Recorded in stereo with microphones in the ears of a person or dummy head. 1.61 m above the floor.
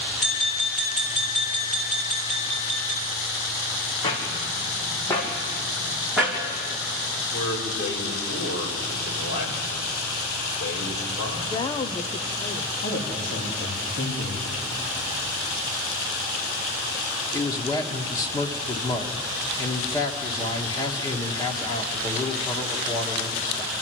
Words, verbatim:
Where are the days before the election? Days in front? Well, you could say. I don't know something. It was wet and he smoked with mud, and in fact was lying half in and half out with a little puddle of water in his back.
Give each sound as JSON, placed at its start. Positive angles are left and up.
{"t": 0.2, "sound": "tapping", "side_deg": 5, "distance_m": 6.0}
{"t": 4.0, "sound": "footsteps", "side_deg": 30, "distance_m": 4.0}
{"t": 7.3, "sound": "a man speaking", "side_deg": 60, "distance_m": 4.5}
{"t": 11.4, "sound": "a woman speaking", "side_deg": 30, "distance_m": 0.8}
{"t": 12.8, "sound": "a man speaking", "side_deg": 50, "distance_m": 3.0}
{"t": 17.3, "sound": "a man speaking", "side_deg": 20, "distance_m": 1.0}